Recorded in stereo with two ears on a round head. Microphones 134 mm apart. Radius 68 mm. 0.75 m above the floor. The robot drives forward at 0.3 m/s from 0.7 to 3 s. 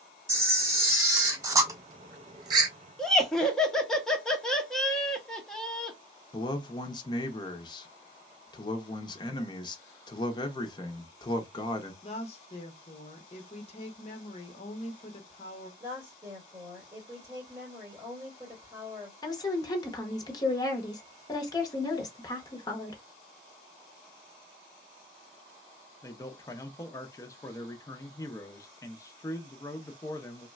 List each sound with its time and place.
0.3 s a camera shutter: 15° right (ahead or behind), 1.3 m; by 2.7 s 30° right (ahead or behind), 0.8 m
3.0 s laughter: 5° left (ahead or behind), 0.7 m
6.3 s a man speaking: 30° left (ahead or behind), 0.6 m
12.0 s a woman speaking: 45° left (ahead or behind), 0.8 m
15.8 s a woman speaking: 15° right (ahead or behind), 2 m
19.2 s a woman speaking: 25° left (ahead or behind), 0.8 m
26.0 s a man speaking: 20° left (ahead or behind), 0.5 m